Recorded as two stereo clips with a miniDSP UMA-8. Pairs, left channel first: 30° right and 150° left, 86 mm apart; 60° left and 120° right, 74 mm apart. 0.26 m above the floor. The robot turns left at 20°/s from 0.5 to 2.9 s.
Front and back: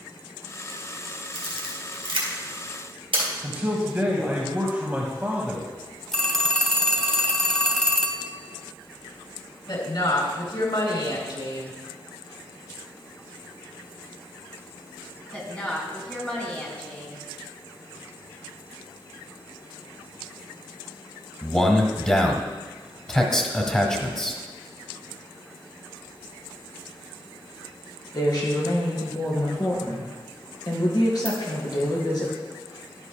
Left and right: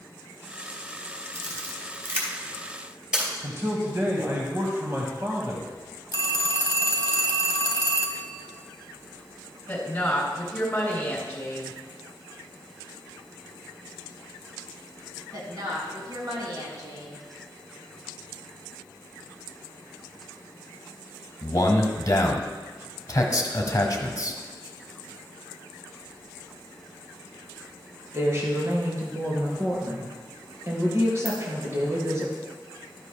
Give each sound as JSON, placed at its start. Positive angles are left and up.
{"t": 1.4, "sound": "a camera shutter", "azimuth_deg": -170, "distance_m": 2.5}
{"t": 3.4, "sound": "a man speaking", "azimuth_deg": -150, "distance_m": 1.4}
{"t": 6.1, "sound": "a phone ringing", "azimuth_deg": 55, "distance_m": 0.8}
{"t": 9.7, "sound": "a woman speaking", "azimuth_deg": -10, "distance_m": 3.0}
{"t": 15.3, "sound": "a woman speaking", "azimuth_deg": -100, "distance_m": 3.0}
{"t": 21.4, "sound": "a man speaking", "azimuth_deg": 50, "distance_m": 1.2}
{"t": 28.1, "sound": "a woman speaking", "azimuth_deg": -70, "distance_m": 3.5}
{"t": 31.2, "sound": "a ringtone", "azimuth_deg": -35, "distance_m": 2.5}